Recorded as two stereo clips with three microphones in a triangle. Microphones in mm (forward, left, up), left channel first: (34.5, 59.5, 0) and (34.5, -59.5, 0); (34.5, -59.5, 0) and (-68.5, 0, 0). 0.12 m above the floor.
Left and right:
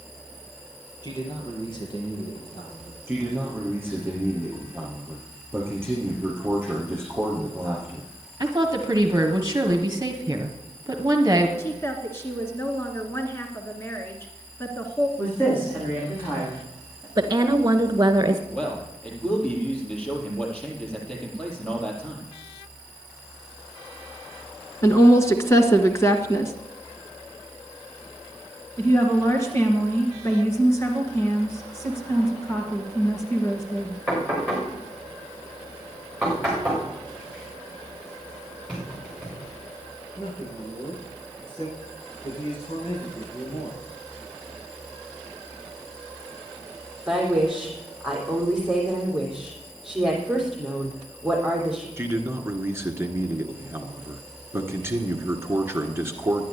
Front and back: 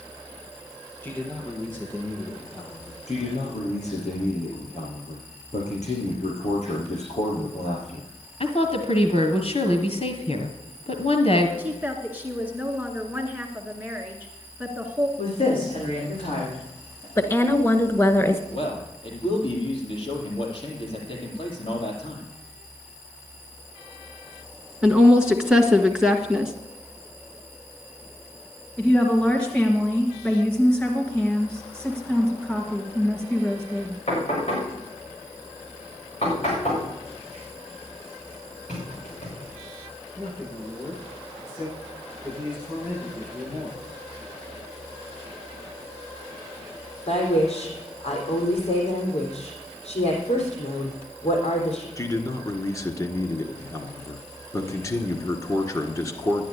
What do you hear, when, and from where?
1.0 s a man speaking: 40° left, 3.5 m; by 3.0 s 45° left, 6 m
3.1 s a man speaking: 15° right, 7.5 m
8.4 s a woman speaking: 35° right, 2 m
11.6 s a woman speaking: 100° left, 1.8 m
15.2 s a woman speaking: 15° left, 8.5 m
17.2 s a woman speaking: 85° right, 1.3 m
18.5 s a man speaking: 10° left, 4 m
24.8 s a woman speaking: 75° left, 1.4 m
28.8 s a woman speaking: 40° left, 2 m
34.1 s knocking: 5° right, 8 m
40.2 s a man speaking: 40° left, 9 m
47.1 s a woman speaking: 5° right, 4 m
52.0 s a man speaking: 50° right, 1.3 m